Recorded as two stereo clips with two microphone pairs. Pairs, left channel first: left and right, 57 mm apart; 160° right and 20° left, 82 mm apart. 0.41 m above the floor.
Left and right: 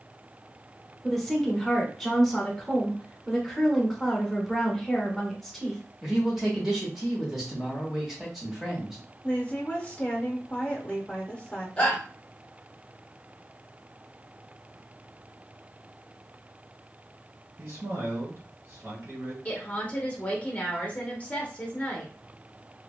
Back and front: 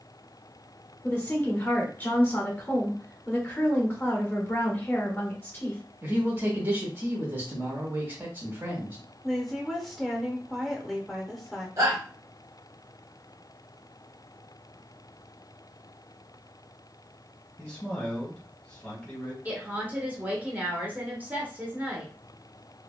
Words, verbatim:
With a sinking heart, John sought a comb with a curling cloud of her brown hair among its teeth. If you will take a dish of tea with us tomorrow, we expect some friends. Lizzie was standing quietly by the side. Ah! He smiled, slightly red. It haunted his waking hours and obsessed his night.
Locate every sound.
1.0 s a woman speaking: 170° left, 1.1 m
6.0 s a man speaking: 5° right, 1.0 m
9.2 s a woman speaking: 110° left, 0.8 m
11.8 s a shout: 40° left, 1.7 m
17.6 s a man speaking: 90° right, 2 m
19.4 s a woman speaking: 65° left, 0.8 m